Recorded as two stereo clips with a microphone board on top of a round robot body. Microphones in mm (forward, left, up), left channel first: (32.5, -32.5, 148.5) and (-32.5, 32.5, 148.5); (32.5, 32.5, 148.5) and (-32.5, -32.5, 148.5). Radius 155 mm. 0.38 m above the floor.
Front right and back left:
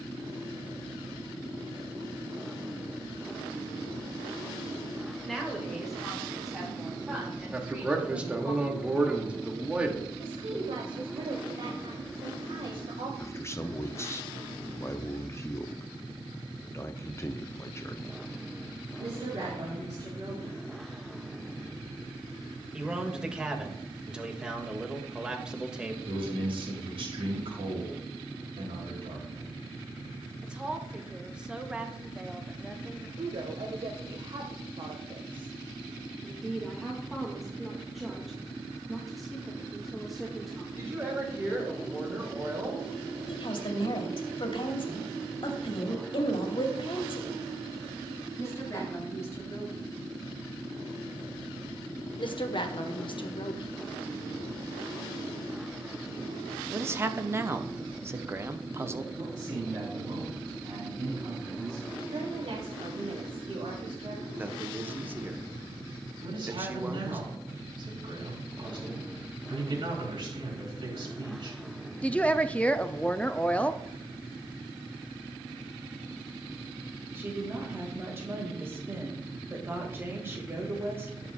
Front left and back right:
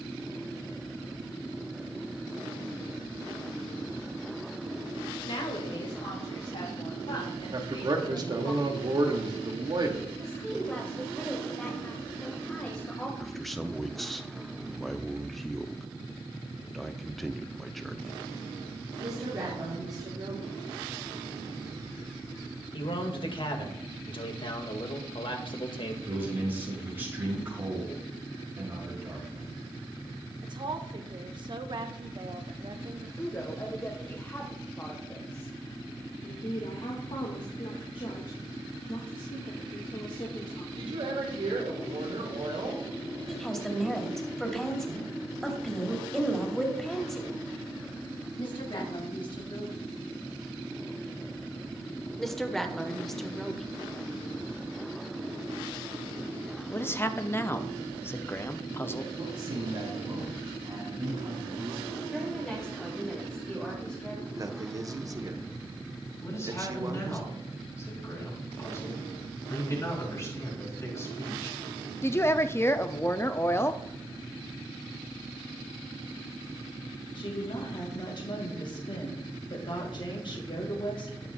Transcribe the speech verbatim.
Nowadays, monsters have more fun. After breakfast, I went on board and was delighted. The steam glass was made with that enough ice for all. After some weeks, my wound healed, and I continued my journey. Mister Rattle and Mister Roman. He roamed the cabin until he found a little collapsible table. It was an instant of extreme cold and utter darkness. A tall figure so wrapped in veil that nothing Udo evidently hadn't thought of this. Indeed, I have promised not to judge, not to speak of it until a certain time. Did you ever hear of Warner Oil? He has the merit, for Pansy, of being in love with Pansy. Mister Rattler and Mister Roby. Mister Rattler and Mister Roby. What has happened now? Said Graham, puzzled. The book seemed at the moment an incomprehensible. During the next twenty minutes, the orchestra. Nothing is easier. What has happened now? Said Graham, puzzled, for he could not understand the thick speech. Did you ever hear of Warner Oil? She did not have much money to spend, but thought Jane should go to Westwood.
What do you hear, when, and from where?
5.2 s a woman speaking: 45° left, 2.0 m; by 8.5 s 55° left, 5 m
7.5 s a man speaking: 150° right, 2 m
10.2 s a woman speaking: 120° left, 2 m
13.2 s a man speaking: 45° right, 0.9 m
19.0 s a woman speaking: straight behind, 5.5 m
22.7 s a man speaking: 55° left, 2 m
26.1 s a man speaking: 160° left, 6.5 m
30.4 s a woman speaking: 150° right, 1.8 m
33.2 s a woman speaking: 105° left, 1.8 m
36.2 s a woman speaking: 45° left, 2.0 m
40.8 s a woman speaking: 160° right, 5.5 m
43.3 s a woman speaking: 40° right, 3 m
48.4 s a woman speaking: 15° left, 7 m
52.2 s a woman speaking: 45° right, 1.5 m
56.7 s a man speaking: 90° left, 1.2 m
59.1 s a man speaking: straight behind, 6.5 m
62.1 s a woman speaking: 135° left, 3.5 m
64.3 s a man speaking: 165° right, 1.3 m
66.2 s a man speaking: 105° left, 4.5 m
72.0 s a woman speaking: 15° left, 0.9 m
77.2 s a woman speaking: 70° left, 2.5 m